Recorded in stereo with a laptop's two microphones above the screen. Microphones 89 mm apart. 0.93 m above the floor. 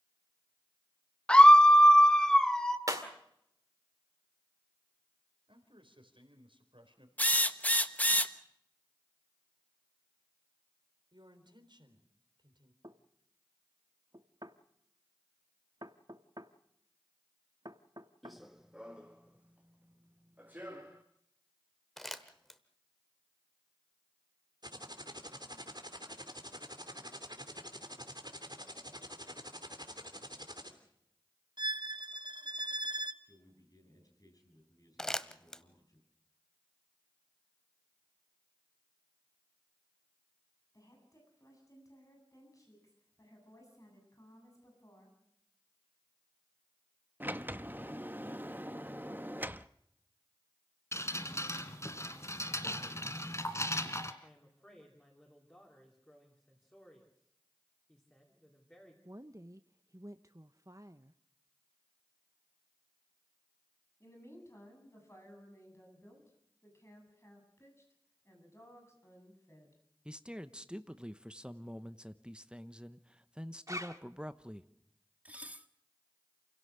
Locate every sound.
1.3 s a scream: 10° left (ahead or behind), 0.6 m; by 2.8 s 5° left (ahead or behind), 2.5 m
2.9 s breaking glass: 40° right (ahead or behind), 2.0 m
5.5 s a man speaking: 75° right (ahead or behind), 4 m
7.2 s a drill: 15° left (ahead or behind), 1.2 m
11.1 s a woman speaking: 60° right (ahead or behind), 3.5 m
12.8 s knocking: 50° right (ahead or behind), 1.2 m
18.2 s running footsteps: centre (ahead or behind), 1.4 m; by 21.0 s 20° right (ahead or behind), 3.5 m
22.0 s crumpling: 5° left (ahead or behind), 1.0 m
24.6 s typing on a keyboard: 55° right (ahead or behind), 3 m
31.6 s a violin: 55° right (ahead or behind), 1.1 m
33.2 s a man speaking: 45° left (ahead or behind), 8 m
35.0 s crumpling: 5° left (ahead or behind), 0.9 m
40.7 s a woman speaking: 40° left (ahead or behind), 8.5 m
47.2 s a sliding door: 25° right (ahead or behind), 0.8 m
50.9 s dripping: 35° left (ahead or behind), 1.8 m
54.2 s a woman speaking: 20° left (ahead or behind), 3 m
59.0 s a woman speaking: 40° right (ahead or behind), 0.6 m
64.0 s a woman speaking: 30° left (ahead or behind), 8.5 m
70.0 s a man speaking: 10° right (ahead or behind), 1.0 m
73.7 s a zipper: 35° right (ahead or behind), 0.9 m
75.2 s dishes clattering: 15° right (ahead or behind), 1.2 m